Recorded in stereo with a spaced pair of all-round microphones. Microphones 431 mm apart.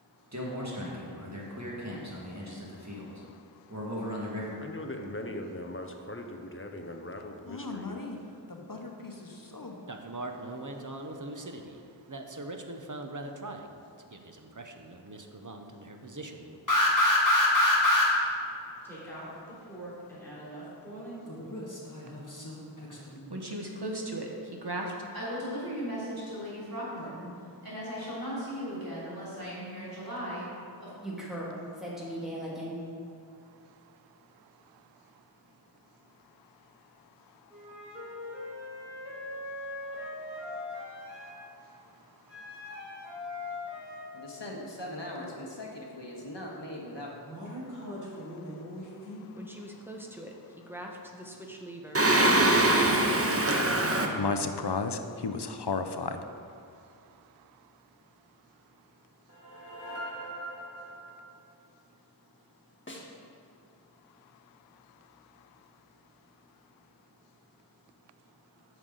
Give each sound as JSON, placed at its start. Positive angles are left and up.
{"t": 0.3, "sound": "a man speaking", "side_deg": -40, "distance_m": 1.6}
{"t": 4.6, "sound": "a man speaking", "side_deg": 30, "distance_m": 0.6}
{"t": 7.5, "sound": "a woman speaking", "side_deg": 50, "distance_m": 0.9}
{"t": 9.9, "sound": "a man speaking", "side_deg": -45, "distance_m": 0.6}
{"t": 16.7, "sound": "an alarm", "side_deg": 45, "distance_m": 1.4}
{"t": 18.8, "sound": "a woman speaking", "side_deg": 5, "distance_m": 3.0}
{"t": 21.3, "sound": "a man speaking", "side_deg": 45, "distance_m": 1.7}
{"t": 23.3, "sound": "a woman speaking", "side_deg": -65, "distance_m": 0.9}
{"t": 25.1, "sound": "a woman speaking", "side_deg": -55, "distance_m": 3.0}
{"t": 31.0, "sound": "a woman speaking", "side_deg": 0, "distance_m": 1.5}
{"t": 37.5, "sound": "a flute", "side_deg": -30, "distance_m": 2.5}
{"t": 44.1, "sound": "a man speaking", "side_deg": 75, "distance_m": 1.3}
{"t": 47.2, "sound": "a woman speaking", "side_deg": -45, "distance_m": 2.5}
{"t": 49.4, "sound": "a woman speaking", "side_deg": -5, "distance_m": 0.8}
{"t": 52.0, "sound": "singing", "side_deg": -35, "distance_m": 0.6}
{"t": 54.2, "sound": "a man speaking", "side_deg": 65, "distance_m": 0.5}
{"t": 59.3, "sound": "a whoosh", "side_deg": 40, "distance_m": 1.4}
{"t": 62.9, "sound": "a snare drum", "side_deg": 25, "distance_m": 0.9}